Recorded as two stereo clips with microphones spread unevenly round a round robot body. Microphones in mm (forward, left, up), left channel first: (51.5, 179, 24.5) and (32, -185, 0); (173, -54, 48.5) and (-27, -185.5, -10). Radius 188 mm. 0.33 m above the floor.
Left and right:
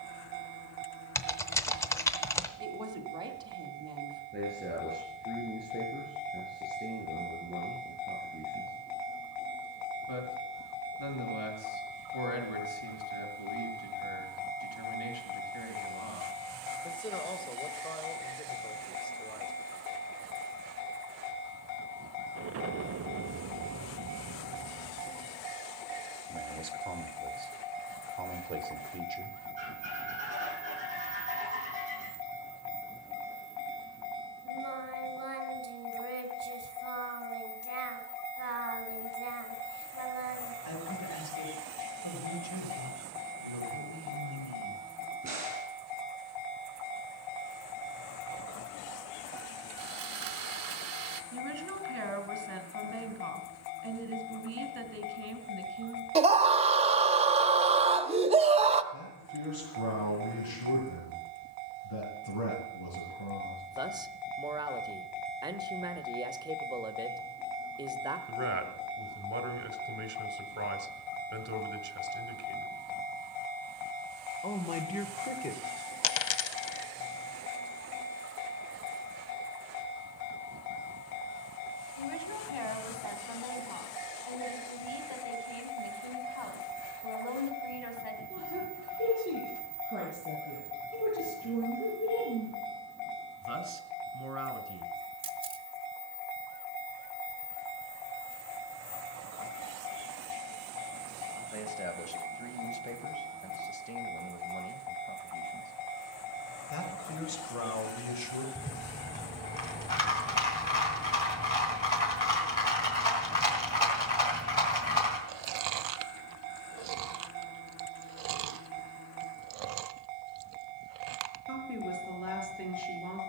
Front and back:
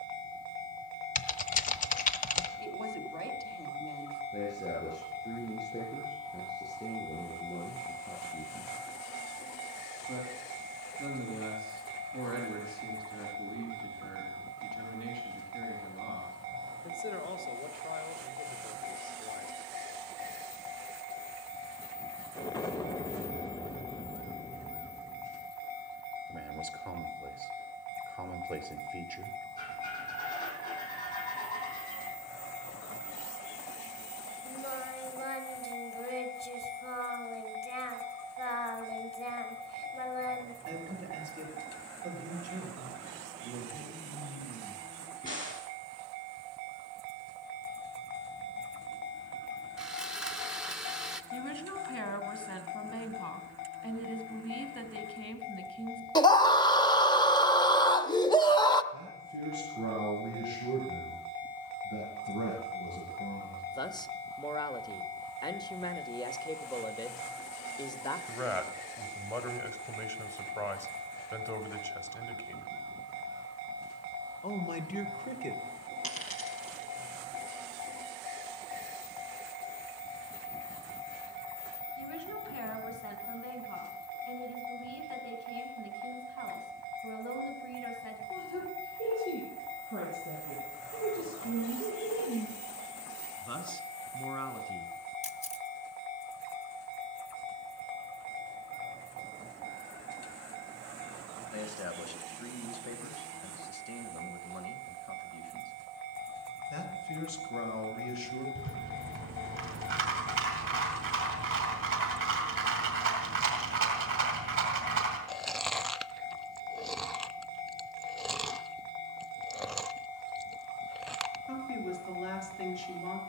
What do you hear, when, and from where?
1.1 s typing on a keyboard: 10° left, 0.7 m
2.6 s a woman speaking: 20° right, 1.9 m
4.3 s a man speaking: 30° right, 6 m
10.1 s a man speaking: 115° left, 4.5 m
16.8 s a man speaking: 10° left, 1.2 m
22.4 s an explosion: 50° right, 0.5 m
26.3 s a man speaking: 130° right, 1.2 m
29.6 s a squeak: 25° right, 8 m
34.5 s singing: 35° right, 2.5 m
40.6 s a man speaking: 120° left, 4.5 m
45.2 s a crack: 25° right, 6 m
49.8 s sawing: 60° right, 1.0 m
51.3 s a woman speaking: 40° right, 2.5 m
56.1 s a scream: 50° right, 0.9 m
58.9 s a man speaking: 60° left, 4.5 m
63.7 s a man speaking: 45° right, 0.9 m
68.3 s a man speaking: 60° right, 1.7 m
74.4 s a man speaking: 60° left, 0.8 m
76.0 s a dropped coin: 105° left, 0.7 m
82.0 s a woman speaking: 70° left, 3 m
88.3 s a woman speaking: 25° left, 4.5 m
93.4 s a man speaking: 45° right, 2.5 m
95.2 s a camera shutter: 30° right, 1.2 m
101.5 s a man speaking: 15° left, 1.6 m
106.7 s a man speaking: 65° left, 2.5 m
108.5 s a rattle: 170° left, 2.5 m
115.3 s chewing: 55° right, 0.6 m
121.5 s a woman speaking: straight ahead, 6.5 m